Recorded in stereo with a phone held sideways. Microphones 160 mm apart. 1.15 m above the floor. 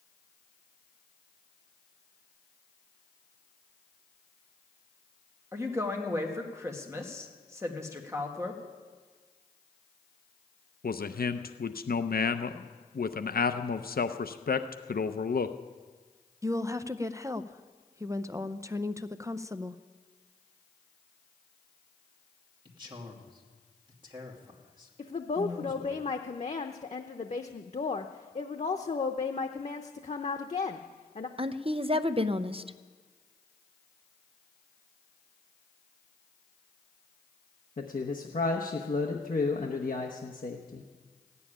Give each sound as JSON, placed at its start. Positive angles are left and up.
{"t": 5.5, "sound": "a woman speaking", "side_deg": -20, "distance_m": 1.7}
{"t": 10.8, "sound": "a man speaking", "side_deg": 70, "distance_m": 0.6}
{"t": 16.4, "sound": "a woman speaking", "side_deg": -20, "distance_m": 0.5}
{"t": 22.6, "sound": "a man speaking", "side_deg": -30, "distance_m": 2.5}
{"t": 25.0, "sound": "a woman speaking", "side_deg": 45, "distance_m": 0.7}
{"t": 31.4, "sound": "a woman speaking", "side_deg": -35, "distance_m": 0.6}
{"t": 37.8, "sound": "a man speaking", "side_deg": 60, "distance_m": 1.0}